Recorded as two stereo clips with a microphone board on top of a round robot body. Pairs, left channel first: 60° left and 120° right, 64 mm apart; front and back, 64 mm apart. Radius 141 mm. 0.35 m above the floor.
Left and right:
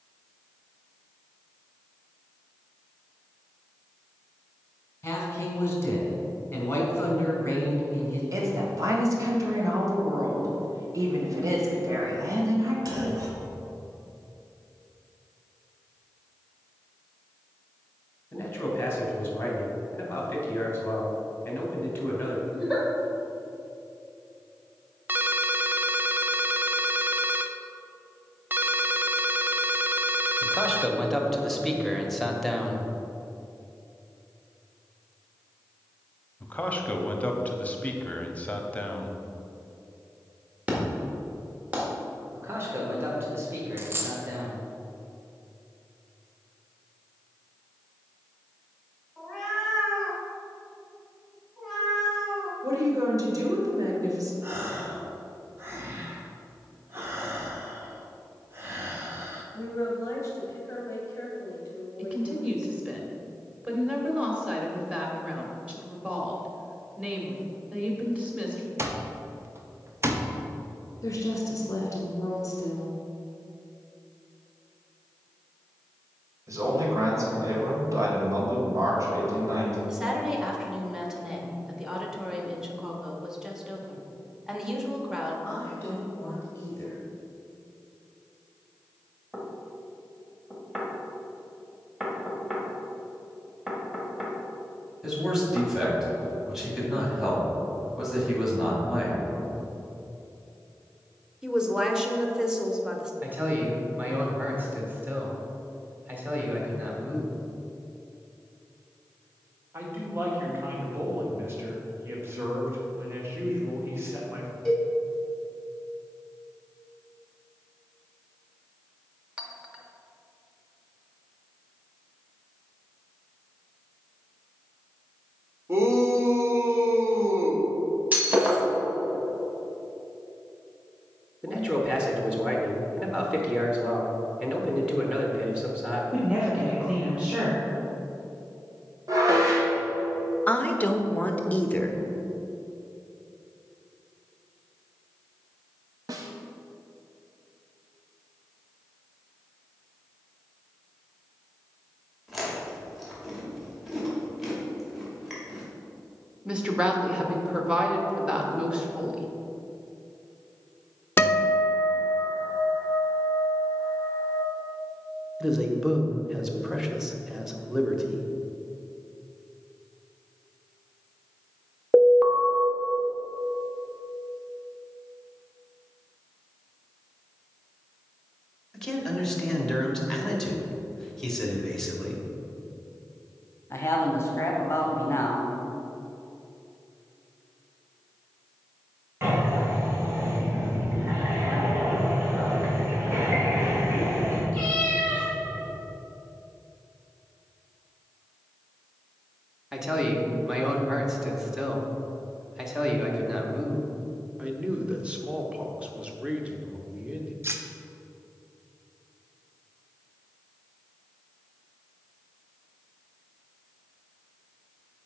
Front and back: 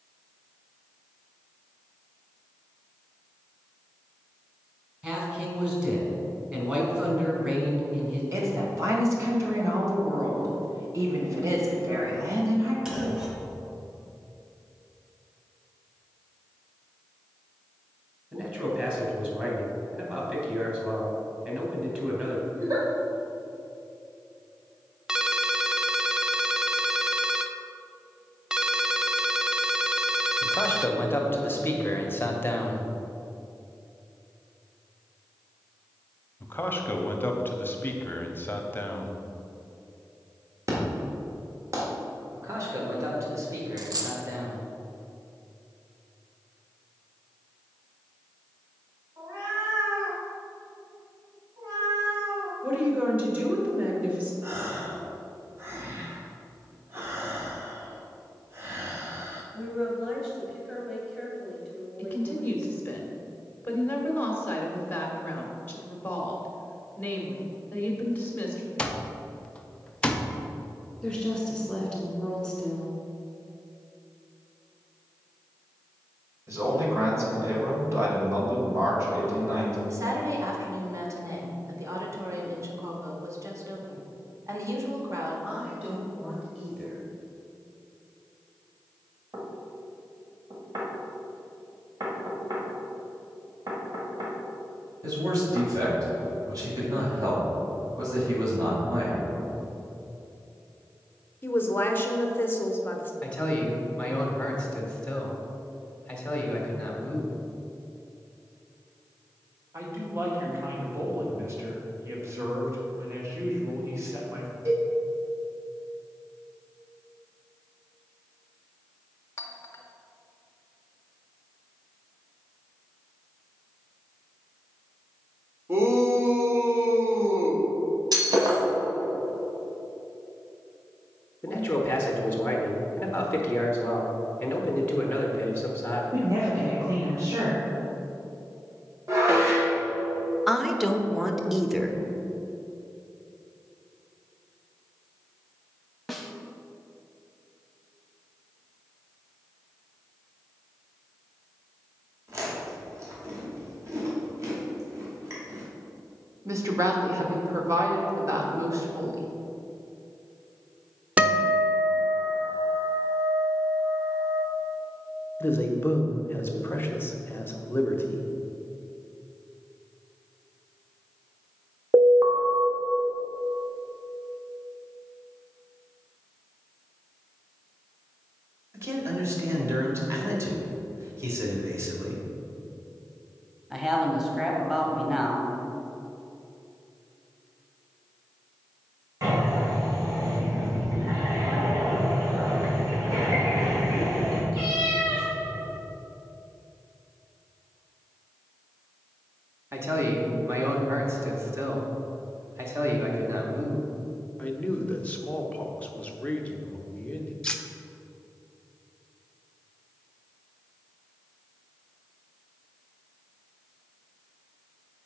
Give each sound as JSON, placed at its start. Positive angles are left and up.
{"t": 5.0, "sound": "a man speaking", "azimuth_deg": 115, "distance_m": 2.5}
{"t": 8.3, "sound": "a woman speaking", "azimuth_deg": -145, "distance_m": 2.0}
{"t": 12.8, "sound": "a clunk", "azimuth_deg": -100, "distance_m": 1.3}
{"t": 18.3, "sound": "a man speaking", "azimuth_deg": 115, "distance_m": 2.5}
{"t": 22.5, "sound": "a giggle", "azimuth_deg": 155, "distance_m": 2.0}
{"t": 25.1, "sound": "a ringtone", "azimuth_deg": -105, "distance_m": 0.6}
{"t": 30.4, "sound": "a man speaking", "azimuth_deg": -25, "distance_m": 1.1}
{"t": 36.4, "sound": "a man speaking", "azimuth_deg": 15, "distance_m": 1.0}
{"t": 40.7, "sound": "an explosion", "azimuth_deg": 180, "distance_m": 1.8}
{"t": 42.3, "sound": "a man speaking", "azimuth_deg": -160, "distance_m": 1.3}
{"t": 43.8, "sound": "a dropped coin", "azimuth_deg": -170, "distance_m": 0.8}
{"t": 49.2, "sound": "a cat meowing", "azimuth_deg": 150, "distance_m": 1.9}
{"t": 52.6, "sound": "a woman speaking", "azimuth_deg": -120, "distance_m": 2.0}
{"t": 54.4, "sound": "a gasp", "azimuth_deg": -150, "distance_m": 1.6}
{"t": 59.5, "sound": "a woman speaking", "azimuth_deg": 115, "distance_m": 1.8}
{"t": 62.0, "sound": "a woman speaking", "azimuth_deg": -55, "distance_m": 1.7}
{"t": 68.8, "sound": "an alarm clock", "azimuth_deg": -70, "distance_m": 0.7}
{"t": 71.0, "sound": "a woman speaking", "azimuth_deg": 90, "distance_m": 1.4}
{"t": 76.5, "sound": "a man speaking", "azimuth_deg": -140, "distance_m": 2.5}
{"t": 79.9, "sound": "a woman speaking", "azimuth_deg": 165, "distance_m": 1.6}
{"t": 85.5, "sound": "a woman speaking", "azimuth_deg": 110, "distance_m": 1.5}
{"t": 89.3, "sound": "knocking", "azimuth_deg": 160, "distance_m": 1.6}
{"t": 95.0, "sound": "a man speaking", "azimuth_deg": 160, "distance_m": 2.5}
{"t": 101.4, "sound": "a woman speaking", "azimuth_deg": -40, "distance_m": 1.1}
{"t": 103.2, "sound": "a man speaking", "azimuth_deg": -70, "distance_m": 1.9}
{"t": 109.7, "sound": "a man speaking", "azimuth_deg": -155, "distance_m": 2.0}
{"t": 114.7, "sound": "a cowbell", "azimuth_deg": 140, "distance_m": 2.5}
{"t": 119.4, "sound": "a clink", "azimuth_deg": -45, "distance_m": 0.9}
{"t": 125.7, "sound": "a shout", "azimuth_deg": -145, "distance_m": 1.7}
{"t": 128.1, "sound": "breaking glass", "azimuth_deg": 175, "distance_m": 1.6}
{"t": 131.4, "sound": "a man speaking", "azimuth_deg": -50, "distance_m": 1.1}
{"t": 136.1, "sound": "a woman speaking", "azimuth_deg": 170, "distance_m": 1.5}
{"t": 139.1, "sound": "dishes clattering", "azimuth_deg": -140, "distance_m": 2.0}
{"t": 140.5, "sound": "a woman speaking", "azimuth_deg": 95, "distance_m": 1.0}
{"t": 146.1, "sound": "a snare drum", "azimuth_deg": -90, "distance_m": 0.7}
{"t": 152.3, "sound": "chewing", "azimuth_deg": 155, "distance_m": 2.5}
{"t": 156.4, "sound": "a woman speaking", "azimuth_deg": 170, "distance_m": 1.4}
{"t": 161.2, "sound": "a guitar", "azimuth_deg": 115, "distance_m": 0.8}
{"t": 165.4, "sound": "a man speaking", "azimuth_deg": -35, "distance_m": 1.1}
{"t": 171.9, "sound": "an alarm", "azimuth_deg": 160, "distance_m": 0.9}
{"t": 178.7, "sound": "a man speaking", "azimuth_deg": 145, "distance_m": 1.7}
{"t": 183.7, "sound": "a man speaking", "azimuth_deg": 100, "distance_m": 1.2}
{"t": 189.2, "sound": "breathing", "azimuth_deg": -165, "distance_m": 2.5}
{"t": 194.5, "sound": "a cat meowing", "azimuth_deg": 125, "distance_m": 2.5}
{"t": 199.7, "sound": "a man speaking", "azimuth_deg": 165, "distance_m": 1.5}
{"t": 204.4, "sound": "a man speaking", "azimuth_deg": -55, "distance_m": 1.1}
{"t": 207.4, "sound": "cutlery clinking", "azimuth_deg": -75, "distance_m": 0.7}